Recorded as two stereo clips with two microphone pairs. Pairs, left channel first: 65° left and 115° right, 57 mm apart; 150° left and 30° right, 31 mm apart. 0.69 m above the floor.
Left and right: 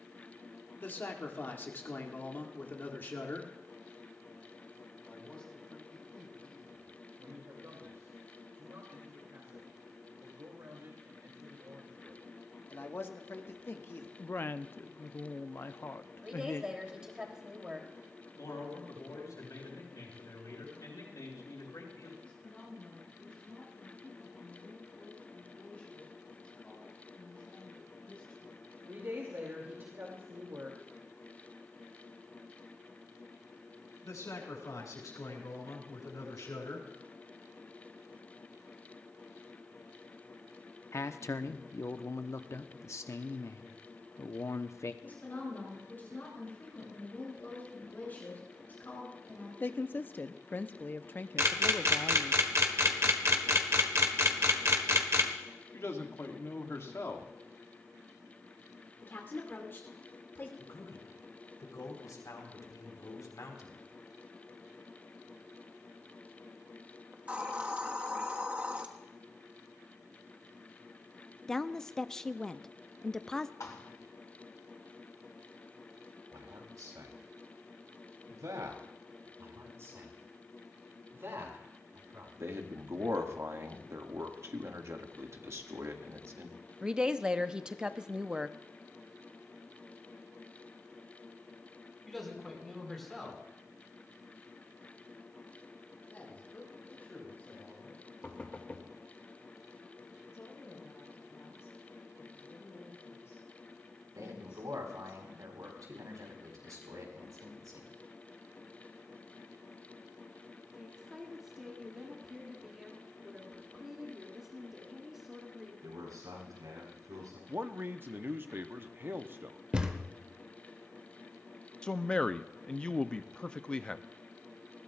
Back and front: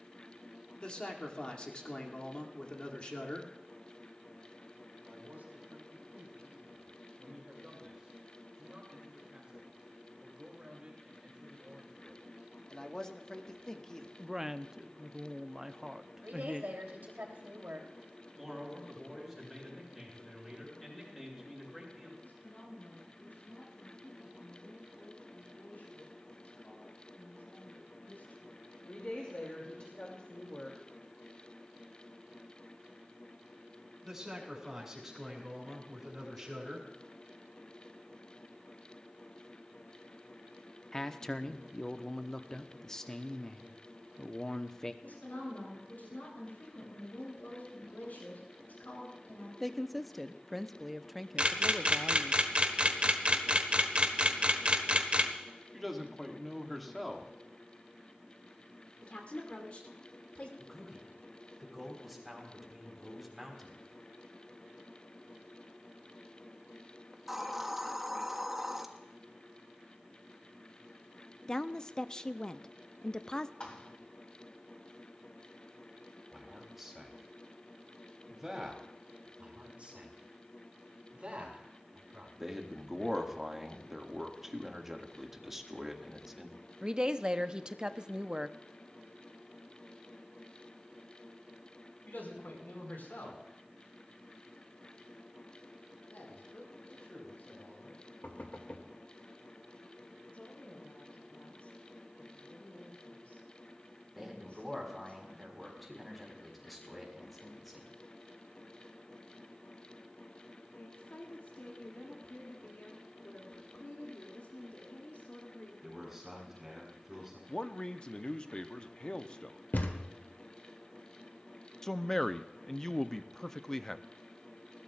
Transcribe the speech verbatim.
The sacrifice, exclaimed Alma with another shudder. And I wasn't afraid to think either. Granted, with all my heart. Three days later, he took up his new work. Moreover, the boys had made a nickname for their leader, and nicknames mean a great deal. Three days later, he took up his new work. The sacrifice, exclaimed Alma with another shudder. Half turning, the old woman looked up at the same man, her worn face. This phenomenon, which is not unfrequent when the wind blows through the glaciers, is called an... They consisted principally of trinkets of little value. She doesn't quite know herself. The captain approached, placed the cootie. The gold was found between Rose Mountain. Down the steps she went, and deposited... My heart sank. That... My heart sank. That... I cried. They had been glorifying their work too energetically to destroy it in its... In- Three days later, he took up his new work. She doesn't quite know herself. That is perfectly true, said Oliver. They had been glorifying their work too energetically to destroy it in its infancy. The excited state you then appeared to be in would have precluded your listening to any sort of reading. They were the sons and had to fill some... One reads in the newspapers of hailstones. So marry, and you will be perfectly happy.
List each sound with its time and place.
0.8 s a man speaking: 110° left, 2.0 m
5.0 s a man speaking: straight ahead, 3.5 m
7.2 s a man speaking: 85° right, 2.5 m
12.7 s a man speaking: 95° left, 1.3 m
14.2 s a woman speaking: 45° left, 0.6 m
16.2 s a woman speaking: 35° right, 3 m
18.4 s a man speaking: 60° left, 7 m
22.2 s a woman speaking: 135° left, 8 m
28.9 s a woman speaking: 160° right, 2.5 m
34.0 s a man speaking: 50° left, 6 m
40.9 s a man speaking: 85° left, 0.9 m
45.0 s a woman speaking: 125° left, 8 m
49.6 s a woman speaking: 65° left, 0.6 m
51.4 s a camera shutter: 75° right, 1.3 m
55.7 s a man speaking: 65° left, 1.8 m
59.0 s a woman speaking: 115° left, 2.5 m
60.6 s a man speaking: 60° left, 4 m
67.1 s a hiss: 95° right, 1.1 m
71.5 s a woman speaking: 135° left, 0.5 m
73.6 s a thud: 95° left, 1.9 m
76.3 s a man speaking: 110° right, 3 m
79.4 s a man speaking: 75° right, 5 m
82.4 s a man speaking: 105° right, 1.6 m
86.8 s a woman speaking: 50° right, 0.7 m
92.1 s a man speaking: 155° left, 5 m
96.1 s a man speaking: 130° left, 9 m
98.2 s knocking: 130° left, 2 m
100.3 s a woman speaking: 110° left, 9 m
104.2 s a man speaking: 115° right, 4.5 m
110.7 s a woman speaking: 165° left, 2 m
115.8 s a man speaking: 110° right, 8.5 m
117.5 s a man speaking: 155° right, 0.8 m
119.7 s a thud: 175° left, 1.1 m
121.8 s a man speaking: 110° left, 0.5 m